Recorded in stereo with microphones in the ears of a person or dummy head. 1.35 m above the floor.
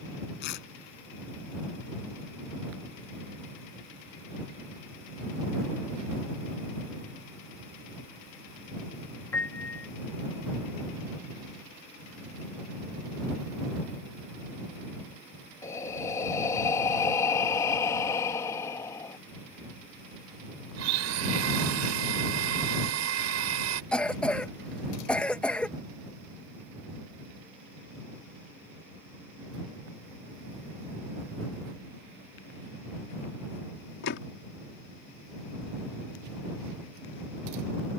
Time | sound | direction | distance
0.4 | tearing paper | 70° left (ahead or behind) | ?
9.3 | a piano | 10° left (ahead or behind) | ?
15.6 | breathing | 15° left (ahead or behind) | ?
20.8 | a blender | 85° right | ?
23.9 | a cough | 10° left (ahead or behind) | ?
34.0 | a door slam | 70° left (ahead or behind) | ?